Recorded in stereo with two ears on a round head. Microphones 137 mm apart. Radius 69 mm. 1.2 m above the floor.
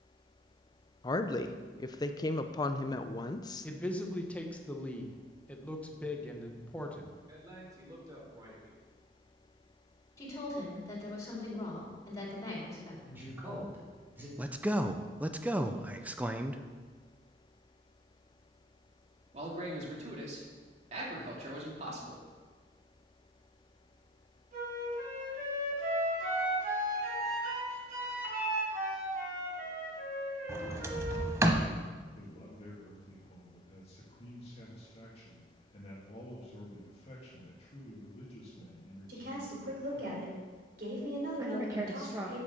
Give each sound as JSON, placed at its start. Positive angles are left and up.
{"t": 1.0, "sound": "a woman speaking", "side_deg": 25, "distance_m": 0.7}
{"t": 3.6, "sound": "a man speaking", "side_deg": 10, "distance_m": 1.3}
{"t": 7.3, "sound": "a man speaking", "side_deg": -25, "distance_m": 4.0}
{"t": 10.2, "sound": "a woman speaking", "side_deg": 20, "distance_m": 4.0}
{"t": 13.1, "sound": "a man speaking", "side_deg": -15, "distance_m": 4.0}
{"t": 14.4, "sound": "a man speaking", "side_deg": -10, "distance_m": 0.6}
{"t": 19.3, "sound": "a man speaking", "side_deg": -40, "distance_m": 3.0}
{"t": 24.5, "sound": "a flute", "side_deg": -55, "distance_m": 6.0}
{"t": 30.5, "sound": "a sliding door", "side_deg": -20, "distance_m": 1.1}
{"t": 32.1, "sound": "a man speaking", "side_deg": 40, "distance_m": 2.0}
{"t": 39.1, "sound": "a woman speaking", "side_deg": -65, "distance_m": 4.5}
{"t": 41.4, "sound": "a woman speaking", "side_deg": -20, "distance_m": 1.2}